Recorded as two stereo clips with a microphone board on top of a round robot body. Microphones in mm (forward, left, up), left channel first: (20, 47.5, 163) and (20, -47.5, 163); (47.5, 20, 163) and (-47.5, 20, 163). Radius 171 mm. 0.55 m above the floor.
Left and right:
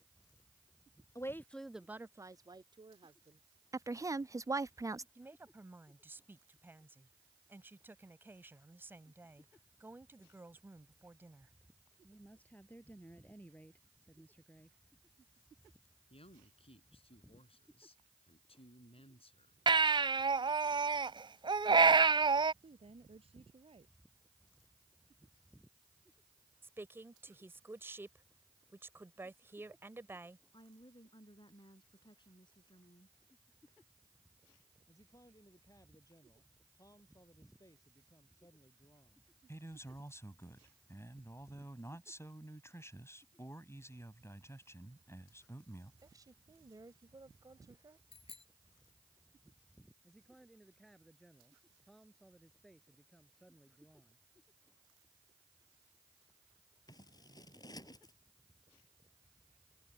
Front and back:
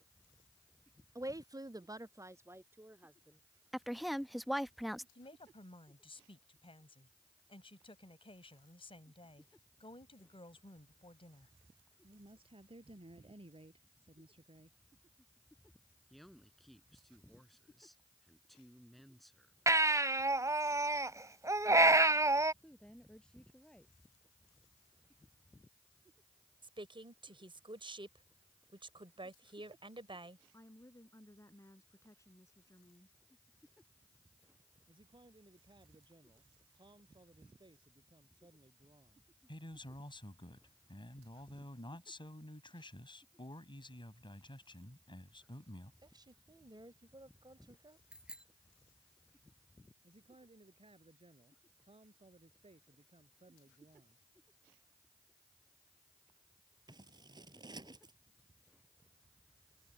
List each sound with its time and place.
1.1 s a woman speaking: 135° left; by 3.4 s 110° right
3.7 s a woman speaking: 95° right
5.2 s a woman speaking: 20° right
12.0 s a woman speaking: 165° left
16.1 s a man speaking: 85° left
19.7 s a baby crying: 125° right
22.6 s a woman speaking: 85° right
26.6 s a woman speaking: 155° right
30.5 s a woman speaking: 55° left
34.9 s a man speaking: 145° left
39.5 s a man speaking: 30° left
46.0 s a woman speaking: 140° right
48.1 s a bicycle bell: 100° left
50.0 s a man speaking: 175° left
56.9 s scissors: 140° left